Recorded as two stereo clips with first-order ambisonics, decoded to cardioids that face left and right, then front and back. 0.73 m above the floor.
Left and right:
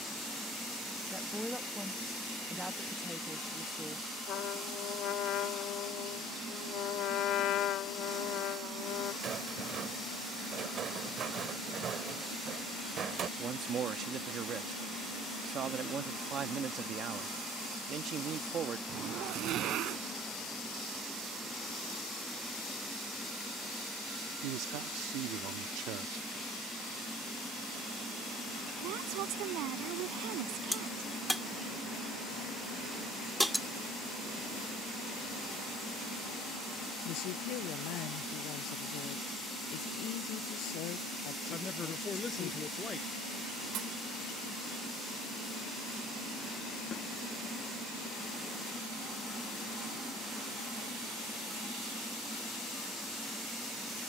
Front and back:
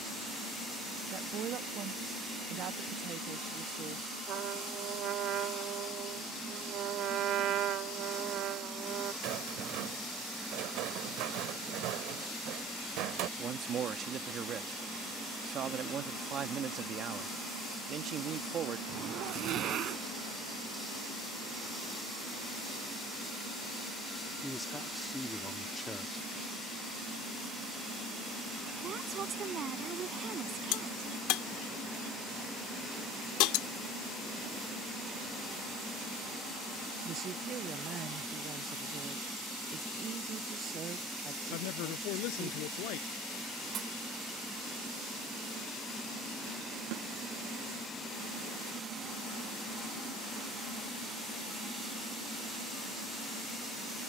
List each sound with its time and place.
1.1 s a woman speaking: straight behind
4.3 s a trumpet: 135° left
9.2 s a rattle: 150° right
13.4 s a man speaking: 135° right
18.9 s a zipper: 135° right
24.4 s a man speaking: 85° right
28.8 s a woman speaking: 120° right
30.7 s a crack: straight ahead
37.0 s a woman speaking: 120° left
41.5 s a man speaking: 20° left
43.7 s a pop: 125° right
46.9 s a snare drum: 160° left